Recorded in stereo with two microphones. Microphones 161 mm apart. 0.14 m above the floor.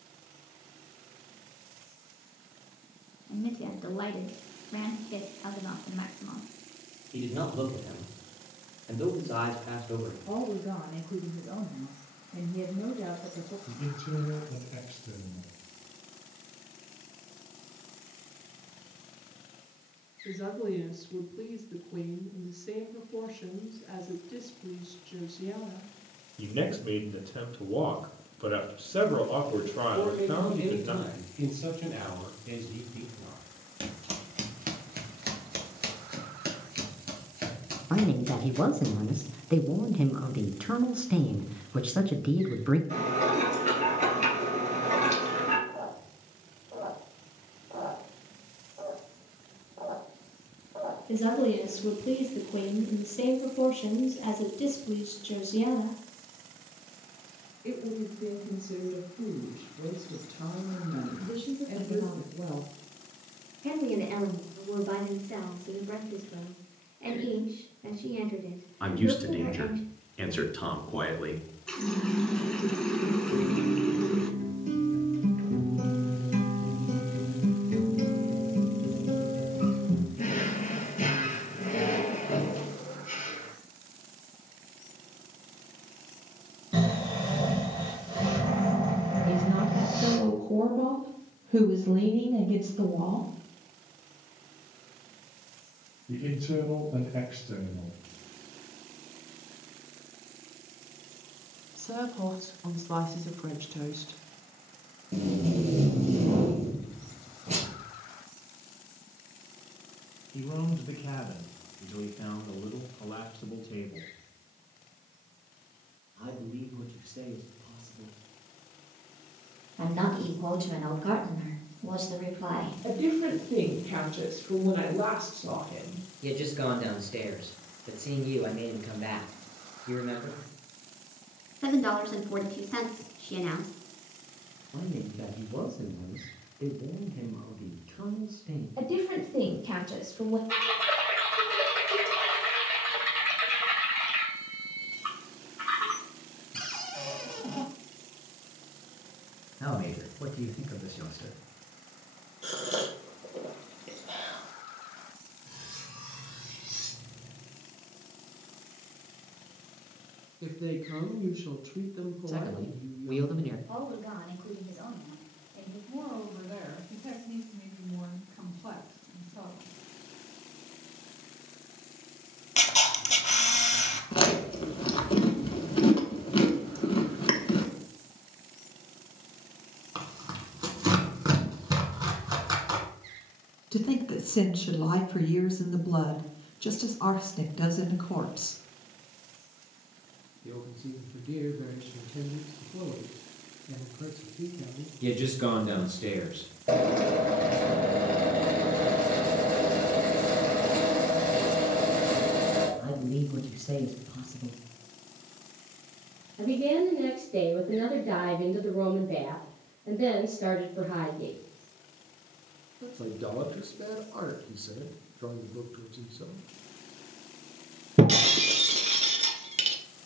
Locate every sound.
3.3 s a woman speaking: 30° left (ahead or behind), 1.2 m
7.1 s a man speaking: 45° right (ahead or behind), 3.5 m
10.2 s a woman speaking: 55° right (ahead or behind), 2.5 m
13.7 s a man speaking: 40° left (ahead or behind), 2 m
20.2 s a woman speaking: 5° right (ahead or behind), 2.5 m
26.4 s a man speaking: 35° right (ahead or behind), 1.6 m
29.9 s a man speaking: 65° right (ahead or behind), 3 m
33.8 s footsteps: 30° right (ahead or behind), 1.7 m; by 38.9 s 55° right (ahead or behind), 4.5 m
37.9 s a man speaking: 10° right (ahead or behind), 1.0 m
42.9 s dishes clattering: 50° right (ahead or behind), 1.7 m
45.7 s a squeak: 40° right (ahead or behind), 2 m
51.1 s a woman speaking: 45° left (ahead or behind), 1.8 m
57.6 s a woman speaking: 55° right (ahead or behind), 2.5 m
61.2 s a woman speaking: 30° right (ahead or behind), 1.3 m
63.6 s a woman speaking: 65° right (ahead or behind), 3 m
68.8 s a man speaking: 5° left (ahead or behind), 1.3 m
71.7 s a running tap: 5° left (ahead or behind), 0.8 m
73.3 s a guitar: 55° right (ahead or behind), 1.6 m
80.2 s a drawer: 50° left (ahead or behind), 0.6 m
86.7 s snoring: 30° right (ahead or behind), 2 m
89.3 s a woman speaking: 50° right (ahead or behind), 3 m
96.1 s a man speaking: 30° right (ahead or behind), 3 m
101.8 s a woman speaking: 15° right (ahead or behind), 1.1 m
105.1 s tape being pulled: 45° right (ahead or behind), 1.6 m
110.3 s a man speaking: 30° left (ahead or behind), 1.2 m
116.2 s a man speaking: 55° right (ahead or behind), 3.5 m
119.8 s a woman speaking: 55° right (ahead or behind), 3.5 m
122.8 s a woman speaking: 40° right (ahead or behind), 2 m
126.2 s a man speaking: 60° right (ahead or behind), 2.5 m
131.6 s a woman speaking: 10° left (ahead or behind), 2 m
134.7 s a man speaking: 65° right (ahead or behind), 3 m
138.8 s a woman speaking: 25° right (ahead or behind), 2.5 m
140.5 s typing on a keyboard: 15° right (ahead or behind), 2.5 m
146.5 s a cupboard door: 5° left (ahead or behind), 1.6 m
149.6 s a man speaking: 15° left (ahead or behind), 1.8 m
152.4 s a gasp: 50° right (ahead or behind), 1.9 m
155.4 s cutlery clinking: 65° right (ahead or behind), 4 m
160.4 s a woman speaking: 25° right (ahead or behind), 1.2 m
162.3 s a man speaking: centre (ahead or behind), 1.1 m
163.7 s a woman speaking: 60° right (ahead or behind), 4 m
165.9 s a woman speaking: 40° right (ahead or behind), 3.5 m
172.6 s a camera shutter: 45° left (ahead or behind), 0.9 m
174.1 s chewing: 35° left (ahead or behind), 1.0 m
179.9 s tearing paper: 25° right (ahead or behind), 1.6 m
183.7 s a woman speaking: 35° left (ahead or behind), 1.2 m
190.4 s a man speaking: 35° right (ahead or behind), 1.3 m
195.0 s a man speaking: 50° right (ahead or behind), 2 m
196.7 s a drill: 55° right (ahead or behind), 2 m
202.8 s a man speaking: 20° right (ahead or behind), 3 m
206.4 s a woman speaking: 55° right (ahead or behind), 2.5 m
212.8 s a man speaking: 35° right (ahead or behind), 1.3 m
218.0 s breaking glass: 45° right (ahead or behind), 0.8 m